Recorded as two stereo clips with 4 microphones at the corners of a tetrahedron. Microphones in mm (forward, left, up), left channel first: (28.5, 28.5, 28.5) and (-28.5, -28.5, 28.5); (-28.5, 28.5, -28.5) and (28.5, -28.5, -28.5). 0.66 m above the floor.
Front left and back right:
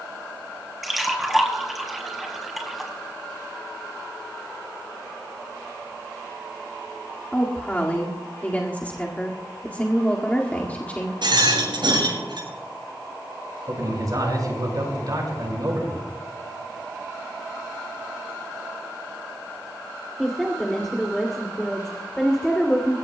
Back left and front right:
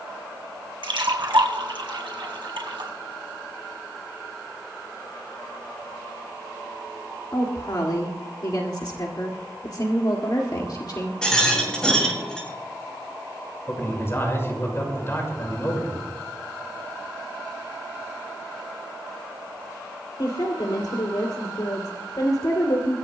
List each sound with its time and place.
0.8 s a splash: 45° right, 2.5 m
7.3 s a woman speaking: 115° left, 1.8 m
11.2 s a rattle: 145° right, 7.5 m
13.7 s a man speaking: 170° right, 5.5 m
20.2 s a woman speaking: 130° left, 2.5 m